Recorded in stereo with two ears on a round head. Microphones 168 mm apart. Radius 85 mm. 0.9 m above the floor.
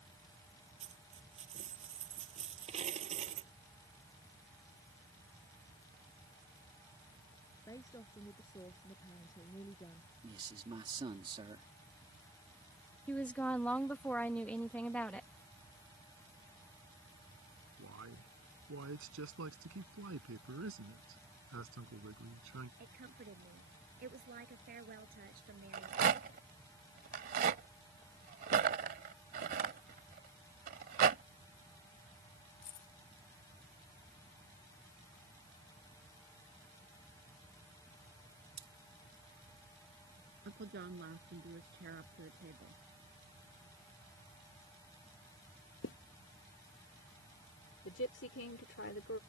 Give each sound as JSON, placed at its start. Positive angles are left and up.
{"t": 0.8, "sound": "a dropped coin", "side_deg": -35}
{"t": 7.7, "sound": "a woman speaking", "side_deg": 20}
{"t": 10.2, "sound": "a man speaking", "side_deg": -25}
{"t": 13.1, "sound": "a woman speaking", "side_deg": 10}
{"t": 17.8, "sound": "a man speaking", "side_deg": -85}
{"t": 22.8, "sound": "a woman speaking", "side_deg": -55}
{"t": 25.7, "sound": "a rattle", "side_deg": -45}
{"t": 32.6, "sound": "keys jangling", "side_deg": 55}
{"t": 38.6, "sound": "cutlery clinking", "side_deg": -30}
{"t": 40.5, "sound": "a woman speaking", "side_deg": -60}
{"t": 45.8, "sound": "a zipper", "side_deg": 70}
{"t": 47.9, "sound": "a woman speaking", "side_deg": 65}